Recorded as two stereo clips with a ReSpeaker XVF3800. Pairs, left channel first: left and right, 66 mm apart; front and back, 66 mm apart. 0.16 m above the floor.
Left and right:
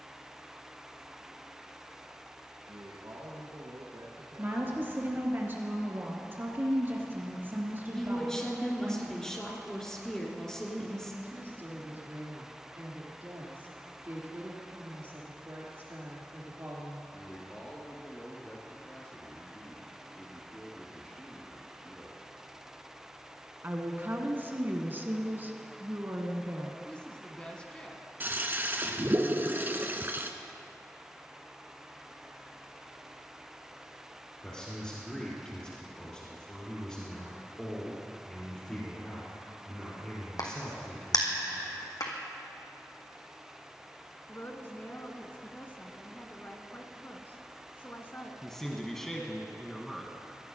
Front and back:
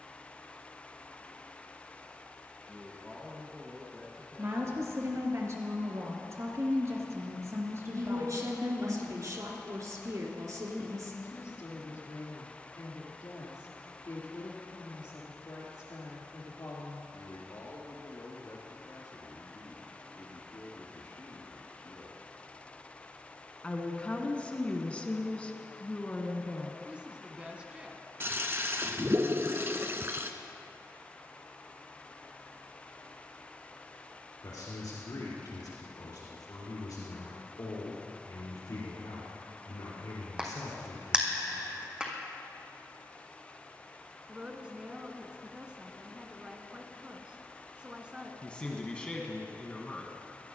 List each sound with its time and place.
2.7 s a man speaking: 90° right, 1.9 m
4.4 s a woman speaking: 145° right, 3 m
8.0 s a woman speaking: 170° left, 3 m
11.2 s a woman speaking: 40° right, 3.5 m
17.1 s a man speaking: 25° left, 2.5 m
23.6 s a woman speaking: 55° right, 1.4 m
26.9 s a woman speaking: 140° left, 1.2 m
28.2 s a toilet flushing: 135° right, 0.9 m
34.4 s a man speaking: 15° left, 4 m
40.4 s a crack: 105° left, 2 m
44.3 s a woman speaking: 120° left, 1.3 m
48.4 s a man speaking: 20° left, 1.4 m